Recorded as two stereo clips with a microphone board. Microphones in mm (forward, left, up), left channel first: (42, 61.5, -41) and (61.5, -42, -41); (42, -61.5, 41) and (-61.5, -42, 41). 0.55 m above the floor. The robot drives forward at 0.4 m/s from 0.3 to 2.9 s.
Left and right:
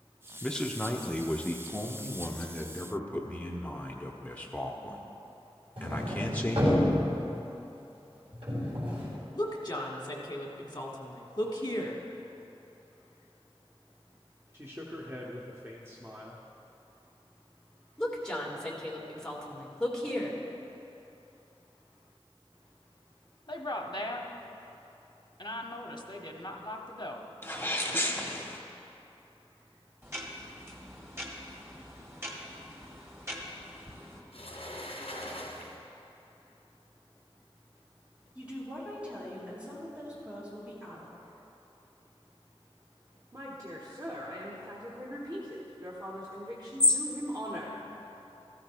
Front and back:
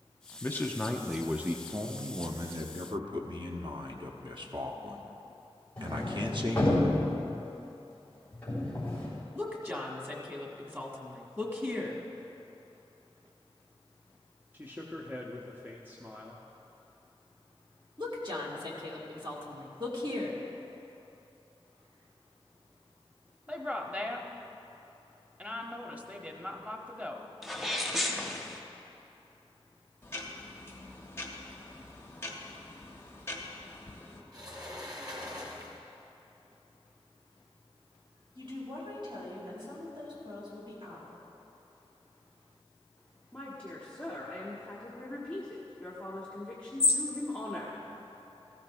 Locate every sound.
0.4 s a man speaking: 25° left, 0.7 m; by 6.8 s 170° left, 1.0 m
5.8 s a sliding door: 90° right, 3.5 m
9.3 s a woman speaking: 110° left, 1.5 m
14.5 s a man speaking: 130° right, 0.8 m
18.0 s a woman speaking: 175° right, 1.8 m
23.5 s a woman speaking: 100° left, 0.9 m
27.4 s a sneeze: 90° left, 1.0 m
30.0 s ticking: 50° right, 1.3 m
34.3 s a sliding door: 120° left, 1.6 m
38.4 s a woman speaking: 155° right, 4 m
43.3 s a woman speaking: 85° right, 1.4 m
46.8 s a bird: straight behind, 0.8 m